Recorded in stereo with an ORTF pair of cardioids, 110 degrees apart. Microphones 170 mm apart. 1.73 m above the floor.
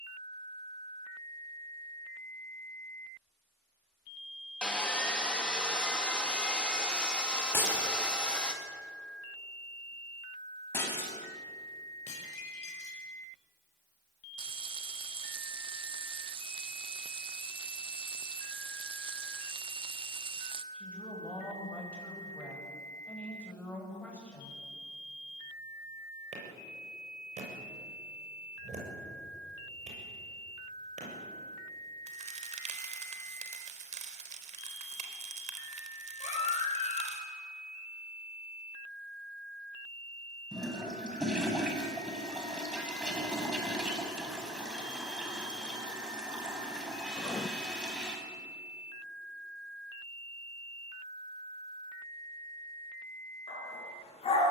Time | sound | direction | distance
4.6 | sawing | 5° left | 2.5 m
7.5 | breaking glass | 10° left | 7.5 m
12.1 | dishes clattering | 45° left | 6 m
14.4 | frying | 30° right | 1.2 m
20.7 | a woman speaking | 10° left | 9.5 m
26.3 | a clap | 45° right | 7.5 m
32.1 | a crack | 45° right | 3.5 m
36.2 | a baby crying | 40° left | 8.5 m
40.5 | a toilet flushing | 5° right | 4.5 m
47.2 | writing | 20° left | 0.8 m
53.5 | a dog barking | 35° left | 9.5 m